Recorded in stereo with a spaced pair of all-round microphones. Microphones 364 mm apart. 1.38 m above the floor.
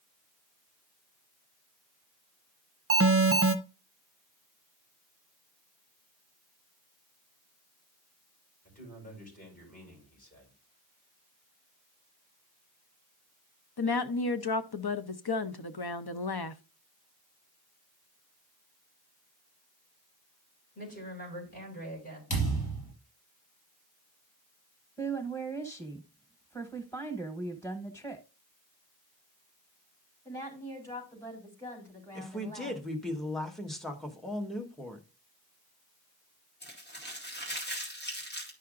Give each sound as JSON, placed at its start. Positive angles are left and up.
{"t": 2.9, "sound": "an alarm", "side_deg": -35, "distance_m": 0.8}
{"t": 8.7, "sound": "a man speaking", "side_deg": 25, "distance_m": 4.5}
{"t": 13.8, "sound": "a woman speaking", "side_deg": 75, "distance_m": 0.7}
{"t": 20.8, "sound": "a woman speaking", "side_deg": 25, "distance_m": 5.5}
{"t": 22.3, "sound": "a thud", "side_deg": 70, "distance_m": 4.5}
{"t": 25.0, "sound": "a woman speaking", "side_deg": 5, "distance_m": 1.0}
{"t": 30.2, "sound": "a woman speaking", "side_deg": 5, "distance_m": 4.0}
{"t": 32.1, "sound": "a woman speaking", "side_deg": 0, "distance_m": 1.2}
{"t": 36.6, "sound": "crumpling", "side_deg": 25, "distance_m": 1.8}